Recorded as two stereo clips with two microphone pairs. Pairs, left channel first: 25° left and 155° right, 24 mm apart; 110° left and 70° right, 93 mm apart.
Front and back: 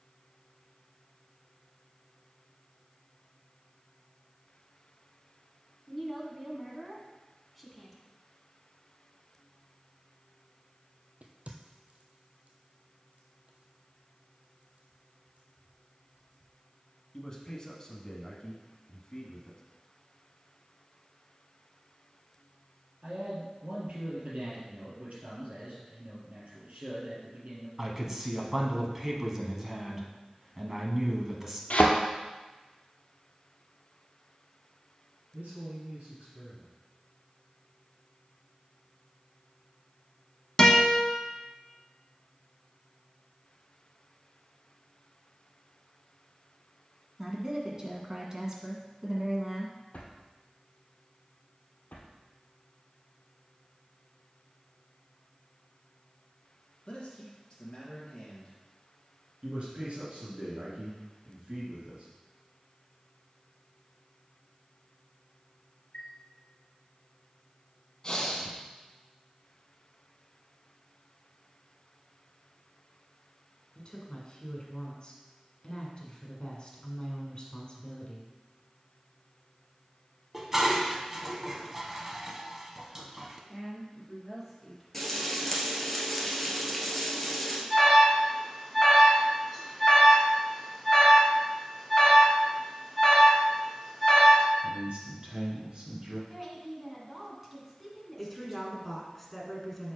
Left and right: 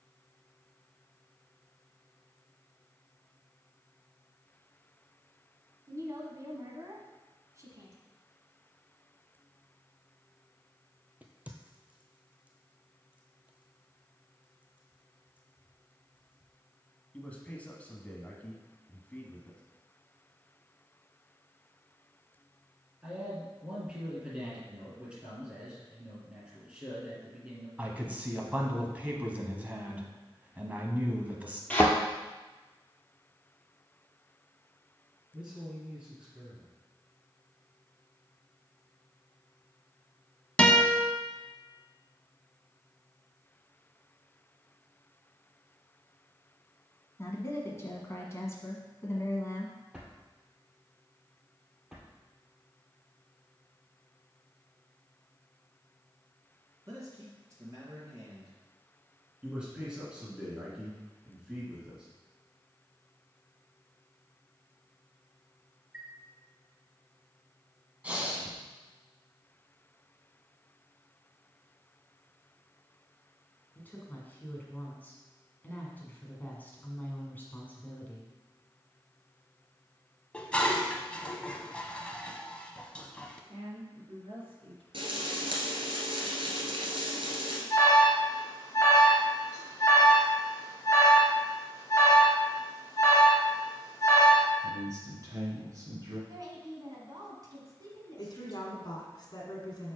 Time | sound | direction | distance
5.9 | a woman speaking | 65° right | 1.3 m
11.2 | a crack | 150° right | 0.9 m
17.1 | a man speaking | 50° left | 1.2 m
23.0 | a man speaking | 150° right | 3.5 m
27.8 | a man speaking | 115° right | 1.0 m
31.7 | a thud | 35° left | 1.1 m
35.3 | a man speaking | 145° right | 3.5 m
40.6 | a guitar | 45° left | 1.0 m
47.2 | a woman speaking | 150° left | 1.4 m
49.9 | a drawer | 10° left | 1.6 m
56.9 | a man speaking | 30° right | 1.9 m
59.4 | a man speaking | 150° right | 2 m
65.9 | a chime | 5° right | 2 m
68.0 | breathing | 5° right | 1.4 m
73.8 | a woman speaking | 45° left | 1.6 m
80.3 | dishes clattering | 155° left | 0.7 m
83.5 | a woman speaking | 85° right | 3 m
84.9 | frying | 65° right | 1.6 m
87.7 | an alarm | 105° left | 1.8 m
94.6 | a man speaking | 120° right | 2.5 m
96.3 | a woman speaking | 80° right | 1.9 m
98.2 | a woman speaking | 100° left | 1.5 m